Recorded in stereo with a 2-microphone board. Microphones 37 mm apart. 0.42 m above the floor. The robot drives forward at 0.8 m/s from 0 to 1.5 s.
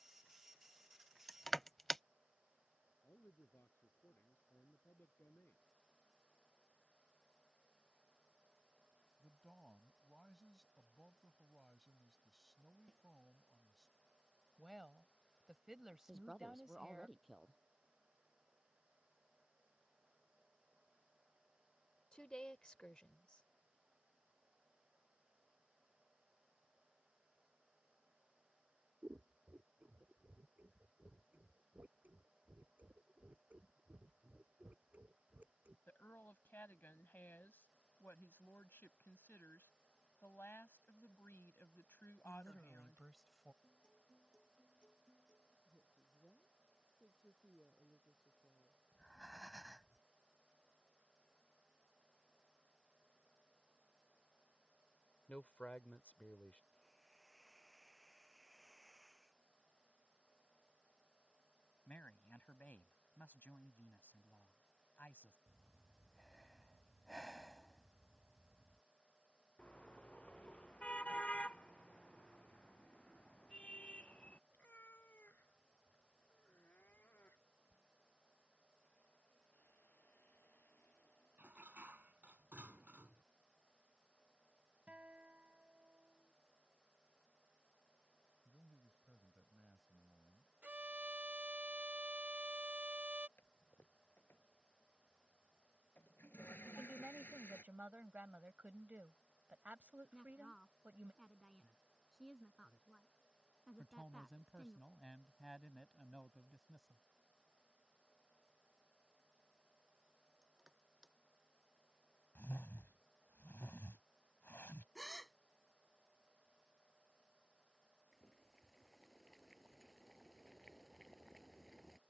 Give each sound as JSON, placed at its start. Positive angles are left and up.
{"t": 1.3, "sound": "crushing", "side_deg": 5}
{"t": 3.0, "sound": "a man speaking", "side_deg": 80}
{"t": 9.2, "sound": "a man speaking", "side_deg": 5}
{"t": 12.9, "sound": "a snare drum", "side_deg": 15}
{"t": 14.6, "sound": "a woman speaking", "side_deg": -15}
{"t": 16.1, "sound": "a woman speaking", "side_deg": -5}
{"t": 22.1, "sound": "a woman speaking", "side_deg": 30}
{"t": 29.0, "sound": "scissors", "side_deg": -65}
{"t": 35.9, "sound": "a woman speaking", "side_deg": 65}
{"t": 42.2, "sound": "a woman speaking", "side_deg": -10}
{"t": 43.6, "sound": "a guitar", "side_deg": 25}
{"t": 45.7, "sound": "a woman speaking", "side_deg": 10}
{"t": 48.9, "sound": "breathing", "side_deg": 10}
{"t": 55.3, "sound": "a man speaking", "side_deg": 40}
{"t": 56.7, "sound": "a hiss", "side_deg": -10}
{"t": 61.9, "sound": "a man speaking", "side_deg": 45}
{"t": 65.5, "sound": "breathing", "side_deg": -15}
{"t": 69.6, "sound": "a car horn", "side_deg": 35}
{"t": 74.5, "sound": "a cat meowing", "side_deg": 65}
{"t": 77.7, "sound": "a squeak", "side_deg": 60}
{"t": 81.4, "sound": "dishes clattering", "side_deg": -45}
{"t": 84.9, "sound": "a guitar", "side_deg": -35}
{"t": 88.5, "sound": "a man speaking", "side_deg": 5}
{"t": 90.6, "sound": "a violin", "side_deg": -40}
{"t": 93.4, "sound": "a toilet flushing", "side_deg": 70}
{"t": 96.6, "sound": "a woman speaking", "side_deg": -45}
{"t": 100.1, "sound": "a woman speaking", "side_deg": 0}
{"t": 103.8, "sound": "a man speaking", "side_deg": 0}
{"t": 110.4, "sound": "crushing", "side_deg": -15}
{"t": 112.3, "sound": "a whoosh", "side_deg": 65}
{"t": 115.0, "sound": "a gasp", "side_deg": 5}
{"t": 118.1, "sound": "boiling", "side_deg": 10}